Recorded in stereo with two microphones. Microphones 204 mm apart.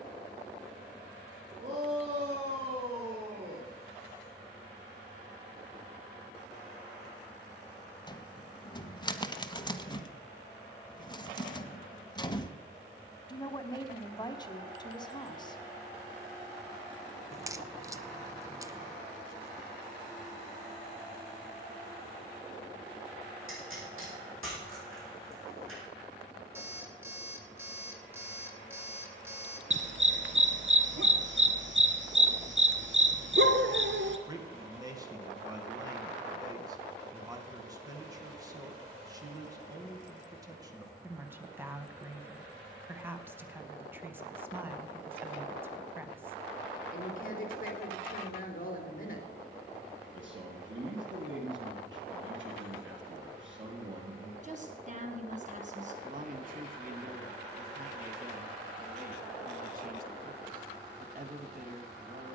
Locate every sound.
1.6 s a shout: 65° right (ahead or behind), 4 m; by 3.7 s 55° right (ahead or behind), 5 m
8.1 s a cupboard door: 20° left (ahead or behind), 0.8 m
13.3 s a woman speaking: 20° left (ahead or behind), 1.0 m
17.3 s a crack: 15° right (ahead or behind), 0.5 m
23.5 s a pop: 85° right, 6.5 m
26.6 s an alarm clock: 10° right (ahead or behind), 1.5 m
29.7 s a dog barking: 65° right (ahead or behind), 1.0 m
34.3 s a man speaking: 15° right (ahead or behind), 1.8 m
41.0 s a woman speaking: 10° right (ahead or behind), 1.1 m
46.9 s a woman speaking: 45° left (ahead or behind), 3 m
50.1 s a man speaking: 70° right (ahead or behind), 4 m
54.4 s a woman speaking: 35° right (ahead or behind), 2 m
56.0 s a man speaking: 45° right (ahead or behind), 1.3 m